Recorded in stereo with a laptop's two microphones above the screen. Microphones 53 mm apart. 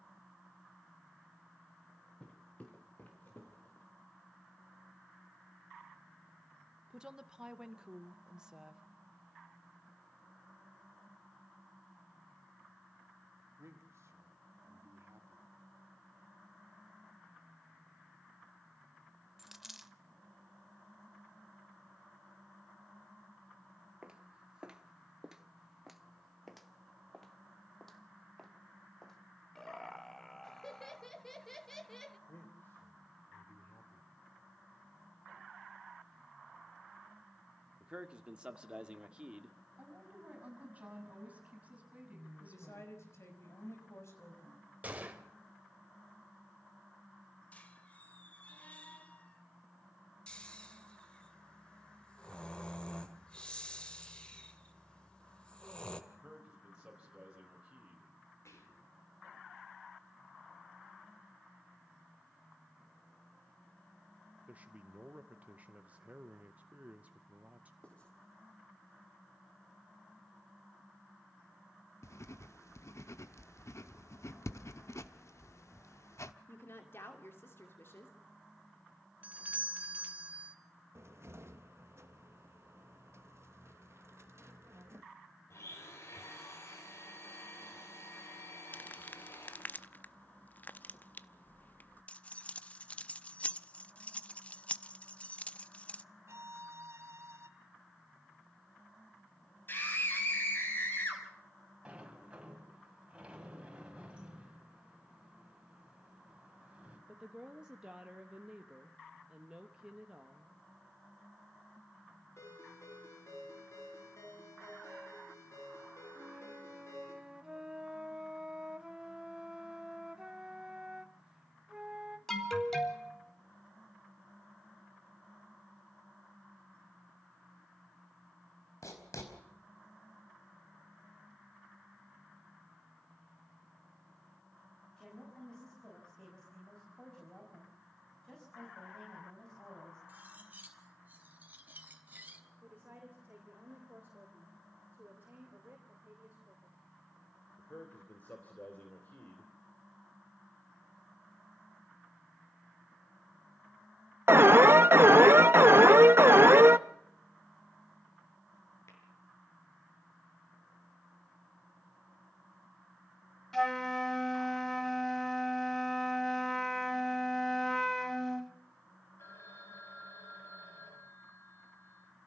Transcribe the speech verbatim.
Put on the pie when cool and serve. Drink and be happy. Kirk has been subsidizing Rakid. I wonder why Uncle John always keeps us waiting in this way. He decided to take the only course open. Kirk has been subsidizing Rakid. There should be no repetition of his harrowing experience with Murat. You cannot doubt your sister's wishes. The girl is a daughter of a neighbor, and no kin at all. General and Missus Phillips gave us a most cordial welcome, just as though they had known us always. We decided to take the only course open, to obtain a writ of habeas corpus. Kirk has been subsidizing Rakid.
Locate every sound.
2.2 s footsteps: 20° left (ahead or behind), 4.5 m; by 3.9 s 45° left (ahead or behind), 5.5 m
6.9 s a woman speaking: 15° right (ahead or behind), 0.9 m
13.6 s a man speaking: 60° right (ahead or behind), 2.5 m
19.4 s a dropped coin: 5° right (ahead or behind), 0.9 m
24.0 s footsteps: 15° right (ahead or behind), 1.1 m; by 29.2 s 10° left (ahead or behind), 2.5 m
29.6 s laughter: 5° left (ahead or behind), 0.9 m
32.3 s a man speaking: 45° left (ahead or behind), 3.5 m
37.8 s a man speaking: 20° right (ahead or behind), 2.5 m
39.8 s a woman speaking: 25° right (ahead or behind), 7 m
42.4 s a woman speaking: 60° left (ahead or behind), 6 m
44.8 s a gunshot: 30° right (ahead or behind), 2.5 m
47.5 s a squeak: 30° left (ahead or behind), 2 m
50.3 s snoring: 20° left (ahead or behind), 1.3 m
56.1 s a man speaking: 15° right (ahead or behind), 5 m
58.5 s whispering: 70° left (ahead or behind), 4 m
64.5 s a man speaking: 30° right (ahead or behind), 0.8 m
67.8 s writing: 25° left (ahead or behind), 3 m
72.0 s writing: 70° left (ahead or behind), 0.9 m
76.5 s a woman speaking: 50° left (ahead or behind), 3 m
79.2 s a doorbell: 30° right (ahead or behind), 1.2 m
81.0 s a cupboard door: 60° right (ahead or behind), 1.1 m
85.5 s a blender: 65° left (ahead or behind), 3.5 m
88.7 s crumpling: 35° left (ahead or behind), 0.7 m
92.1 s keys jangling: 25° left (ahead or behind), 0.6 m
96.3 s a violin: 65° right (ahead or behind), 1.8 m
99.7 s a scream: 45° left (ahead or behind), 5 m
101.8 s a sliding door: 20° right (ahead or behind), 5.5 m
107.1 s a woman speaking: 20° right (ahead or behind), 1.0 m
112.4 s a ringtone: 80° left, 8.5 m
116.2 s a flute: 15° right (ahead or behind), 1.3 m
122.3 s an alarm: 10° left (ahead or behind), 4 m
128.8 s writing: 80° left, 4.5 m
135.0 s a woman speaking: 15° left (ahead or behind), 6 m
140.1 s cutlery clinking: 35° right (ahead or behind), 3 m
142.6 s a woman speaking: 30° right (ahead or behind), 3.5 m
147.6 s a man speaking: 35° left (ahead or behind), 3 m
154.3 s an alarm: 50° right (ahead or behind), 0.5 m
158.9 s tapping: 65° left (ahead or behind), 5.5 m
163.5 s a flute: 5° left (ahead or behind), 1.3 m
169.2 s a phone ringing: 55° left (ahead or behind), 5 m